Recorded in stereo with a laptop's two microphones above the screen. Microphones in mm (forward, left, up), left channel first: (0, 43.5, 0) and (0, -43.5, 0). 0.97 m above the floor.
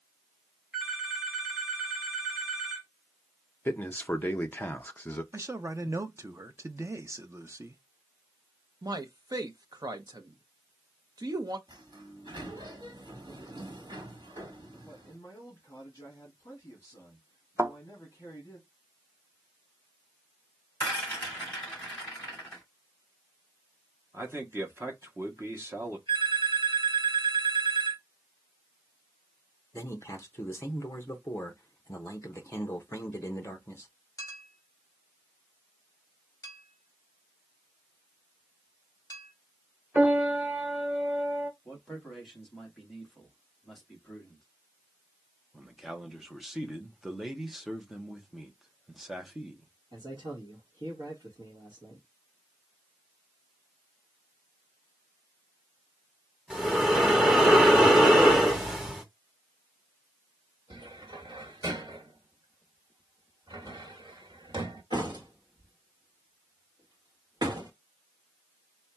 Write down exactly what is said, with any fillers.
Fitness for daily tasks is a... I shall write a note to her today, said Lucy. My faith, cried Tubby. Do you want... But in my old cottage I had plenty of sun, though I never carried it. I think the effect would be salad. Then he passed through the same door as before, and the light of the candle framed it in the darkness. What preparations might be needful must be prudent. When the calendars were seated, the lady served them with meat, and Safie. As I tell you, he arrived with me last night.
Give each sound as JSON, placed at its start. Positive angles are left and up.
{"t": 0.7, "sound": "a phone ringing", "side_deg": -5, "distance_m": 2.0}
{"t": 3.6, "sound": "a man speaking", "side_deg": 20, "distance_m": 0.5}
{"t": 5.3, "sound": "a man speaking", "side_deg": -35, "distance_m": 0.5}
{"t": 8.8, "sound": "a man speaking", "side_deg": -50, "distance_m": 0.6}
{"t": 11.7, "sound": "a sliding door", "side_deg": -60, "distance_m": 1.4}
{"t": 14.8, "sound": "a man speaking", "side_deg": 35, "distance_m": 2.5}
{"t": 17.6, "sound": "a thud", "side_deg": -30, "distance_m": 0.5}
{"t": 20.8, "sound": "a rattle", "side_deg": 15, "distance_m": 3.0}
{"t": 24.1, "sound": "a man speaking", "side_deg": -30, "distance_m": 0.9}
{"t": 26.1, "sound": "a phone ringing", "side_deg": -75, "distance_m": 0.9}
{"t": 29.7, "sound": "a man speaking", "side_deg": 30, "distance_m": 0.7}
{"t": 34.2, "sound": "a clink", "side_deg": 40, "distance_m": 0.8}
{"t": 40.0, "sound": "a piano", "side_deg": -20, "distance_m": 0.9}
{"t": 41.6, "sound": "a man speaking", "side_deg": 5, "distance_m": 1.3}
{"t": 45.5, "sound": "a man speaking", "side_deg": -5, "distance_m": 0.6}
{"t": 49.9, "sound": "a man speaking", "side_deg": -40, "distance_m": 1.1}
{"t": 56.5, "sound": "breathing", "side_deg": -10, "distance_m": 0.7}
{"t": 60.7, "sound": "a cupboard door", "side_deg": -60, "distance_m": 1.0}
{"t": 64.9, "sound": "a door slam", "side_deg": -60, "distance_m": 1.0}